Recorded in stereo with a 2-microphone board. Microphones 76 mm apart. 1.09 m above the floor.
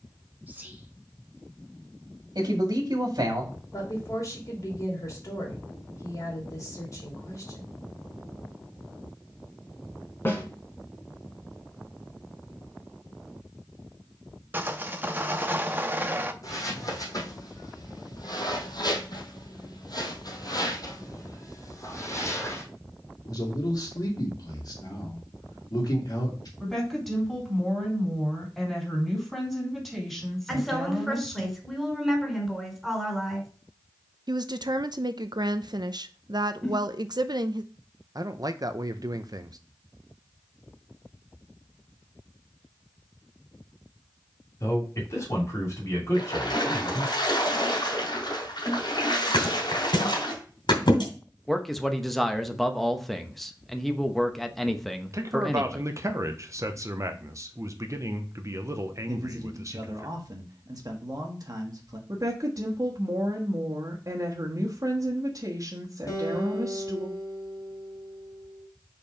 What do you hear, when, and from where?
0.5 s whispering: 25° right (ahead or behind), 1.5 m
2.4 s a man speaking: 60° right (ahead or behind), 1.8 m
3.7 s a woman speaking: 45° left (ahead or behind), 3 m
10.2 s a snare drum: 30° left (ahead or behind), 2.0 m
14.5 s sawing: 25° right (ahead or behind), 0.7 m
16.4 s footsteps: 45° left (ahead or behind), 3 m; by 22.6 s 30° left (ahead or behind), 2.5 m
23.2 s a man speaking: 60° left (ahead or behind), 2.5 m
26.6 s a woman speaking: centre (ahead or behind), 3.5 m
30.5 s a woman speaking: centre (ahead or behind), 3.5 m
34.3 s a woman speaking: 65° right (ahead or behind), 0.6 m
36.6 s a giggle: 10° left (ahead or behind), 3 m
38.1 s a man speaking: 55° right (ahead or behind), 0.7 m
44.6 s a man speaking: 40° left (ahead or behind), 3 m
46.1 s a splash: 70° left (ahead or behind), 3 m
49.3 s a thud: 75° left (ahead or behind), 2.5 m
51.5 s a man speaking: 5° left (ahead or behind), 0.8 m
55.1 s a man speaking: 40° right (ahead or behind), 0.8 m
59.1 s a man speaking: 55° right (ahead or behind), 1.7 m
62.1 s a woman speaking: 50° right (ahead or behind), 1.4 m
66.1 s a guitar: 50° left (ahead or behind), 2.5 m